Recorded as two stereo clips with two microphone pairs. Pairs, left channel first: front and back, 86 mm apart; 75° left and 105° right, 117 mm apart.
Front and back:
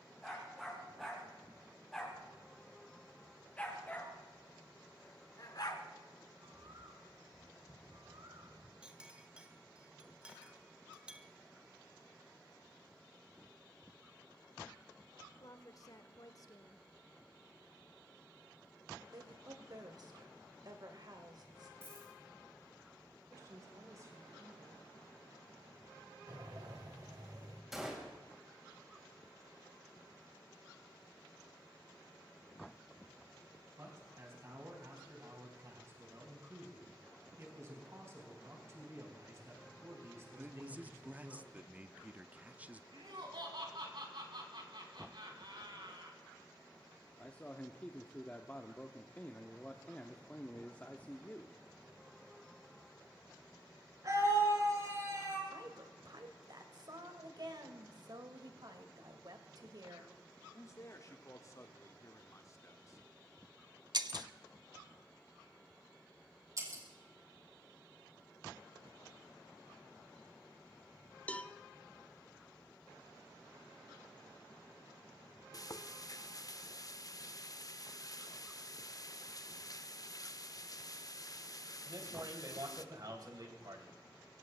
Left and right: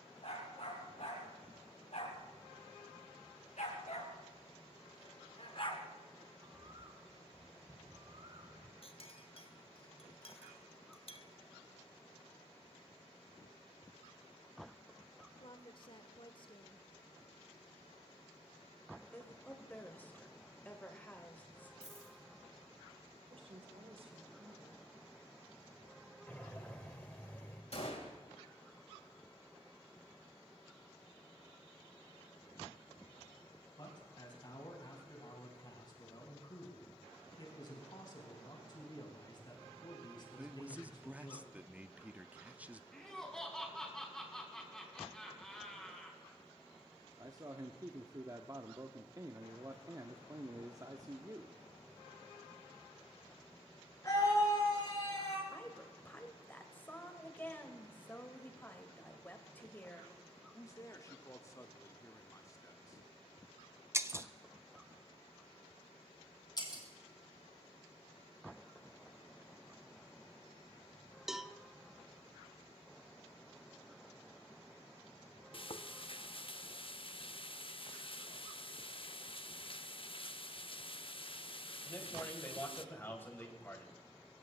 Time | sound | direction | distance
0.2 | a dog barking | 90° left | 7 m
6.4 | a bird | 145° right | 1.9 m
8.8 | a clink | 105° left | 1.2 m
15.4 | a woman speaking | 35° left | 1.5 m
19.1 | a woman speaking | 150° left | 2.5 m
21.8 | a dropped coin | 120° right | 7.5 m
23.3 | a woman speaking | 135° right | 2.5 m
26.3 | breathing | 150° left | 2.5 m
27.7 | a gunshot | 95° left | 3.5 m
33.8 | a man speaking | 125° left | 4 m
40.4 | a man speaking | 150° right | 0.6 m
42.9 | laughter | 160° left | 4.5 m
47.2 | a man speaking | 65° right | 0.9 m
54.0 | a scream | 135° left | 7 m
55.5 | a woman speaking | 150° left | 2 m
60.5 | a man speaking | 25° left | 1.6 m
63.9 | breaking glass | 165° right | 0.7 m
66.6 | breaking glass | 130° left | 3.5 m
71.3 | a cowbell | 35° right | 0.7 m
75.5 | frying | 40° left | 0.6 m
81.8 | a man speaking | 145° left | 3.5 m